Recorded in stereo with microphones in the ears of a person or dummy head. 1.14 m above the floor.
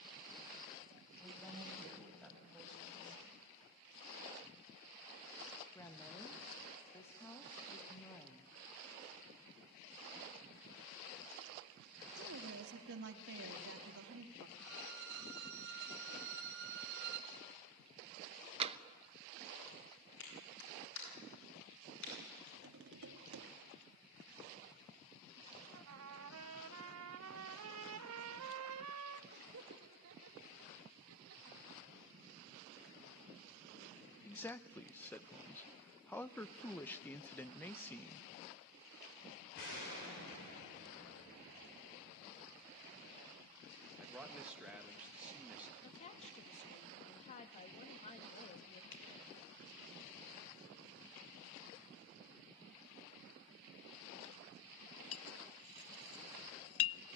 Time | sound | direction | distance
1.2 | a woman speaking | 15° left (ahead or behind) | 7.5 m
5.8 | a woman speaking | 15° left (ahead or behind) | 1.6 m
12.2 | a woman speaking | 70° right (ahead or behind) | 1.8 m
14.6 | a violin | 60° right (ahead or behind) | 1.5 m
18.6 | tapping | 35° right (ahead or behind) | 0.8 m
20.2 | a clap | 70° left (ahead or behind) | 10 m
22.5 | tapping | 75° right (ahead or behind) | 1.6 m
25.7 | a trumpet | 90° right | 0.8 m
29.3 | laughter | 75° right (ahead or behind) | 2 m
34.2 | a man speaking | 10° left (ahead or behind) | 0.7 m
39.5 | an explosion | 60° left (ahead or behind) | 5.5 m
44.0 | a man speaking | 5° right (ahead or behind) | 1.6 m
45.8 | a woman speaking | 40° left (ahead or behind) | 1.3 m
48.9 | a finger snap | 60° left (ahead or behind) | 2.5 m
55.1 | a clink | 35° left (ahead or behind) | 0.6 m